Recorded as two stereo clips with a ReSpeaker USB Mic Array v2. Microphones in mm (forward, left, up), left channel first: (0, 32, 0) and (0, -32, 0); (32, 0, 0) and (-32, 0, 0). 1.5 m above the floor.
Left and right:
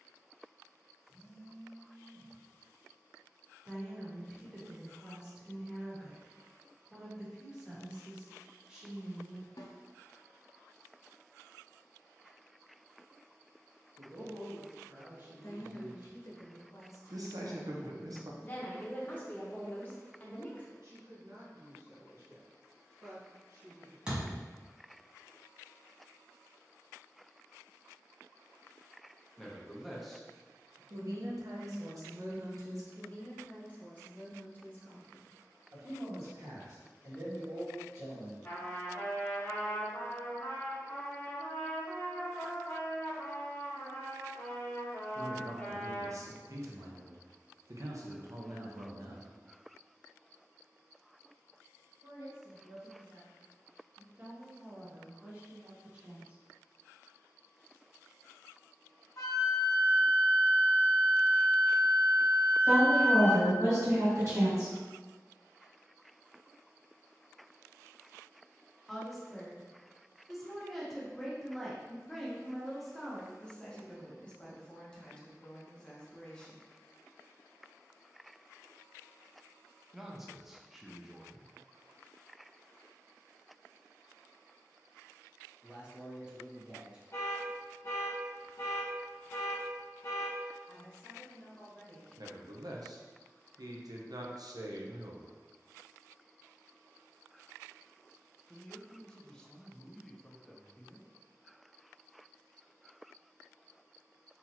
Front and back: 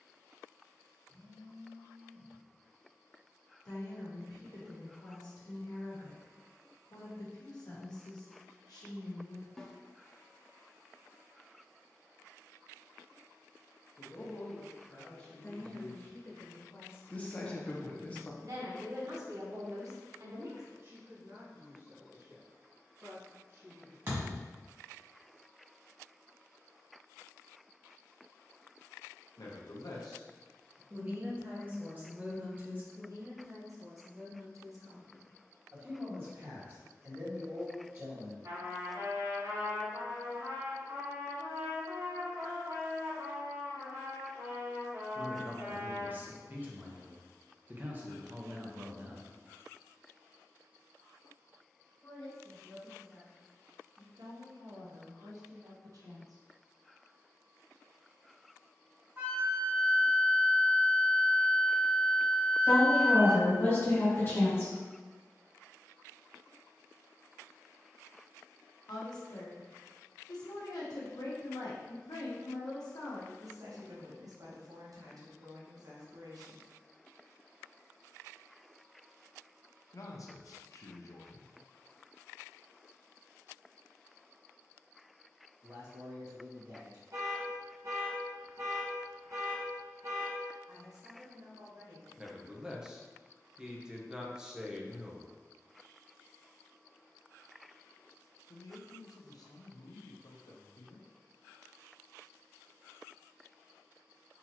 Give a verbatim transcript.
Diana repeated the request in Arabic, one of the few sentences she knew with Diana repeated the request. This side you go with this one. Then I knew it must be a bowler's, and the next. She could not use double step, but she would. Nevertheless, Lavina tied his horse and rode home to his Lavina tied his horse and rode home to his coffee. A few moments passed, and then the old gentleman. When the doctor heard this speech of my lord, the councillor called out well done. For instance, what is that? Tell me, however, I should have the chance. Dolly, however, was to have the chance. August third. This morning I took great delight in praying for my little scholar. This I take a witness by the foreign times with growing exasperation. Nonsense, she rejoined. Last warrior to ring the gate. I have suffered enough already. Nevertheless, he did not say no. He appears to be some need of the beard.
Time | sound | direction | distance
1.1 | a phone buzzing | 155° left | 1.5 m
3.6 | a woman speaking | 15° right | 1.2 m
9.6 | a snare drum | 80° left | 0.5 m
14.0 | a man speaking | 65° right | 1.3 m
15.4 | a woman speaking | 50° left | 0.9 m
17.1 | a woman speaking | 70° right | 0.8 m
18.4 | a woman speaking | 150° left | 1.1 m
20.8 | a woman speaking | 130° right | 1.1 m
24.1 | a thud | 155° right | 1.6 m
29.4 | a man speaking | straight ahead | 0.9 m
30.9 | a woman speaking | 120° right | 1.2 m
33.0 | a woman speaking | 150° left | 1.4 m
35.7 | a man speaking | 130° right | 1.7 m
38.4 | a trumpet | 150° left | 1.4 m
45.1 | a man speaking | 125° right | 0.8 m
52.0 | a woman speaking | 80° right | 1.6 m
54.2 | a woman speaking | 160° right | 0.9 m
59.2 | a flute | 120° left | 0.8 m
62.7 | a woman speaking | 55° right | 1.9 m
68.9 | a woman speaking | straight ahead | 1.1 m
73.4 | a woman speaking | 165° left | 0.8 m
79.9 | a man speaking | 5° right | 0.6 m
85.6 | a man speaking | 160° right | 1.4 m
87.1 | an alarm | 135° left | 1.2 m
90.7 | a woman speaking | 165° left | 1.7 m
92.2 | a man speaking | 100° right | 0.6 m
98.5 | a man speaking | 10° left | 0.6 m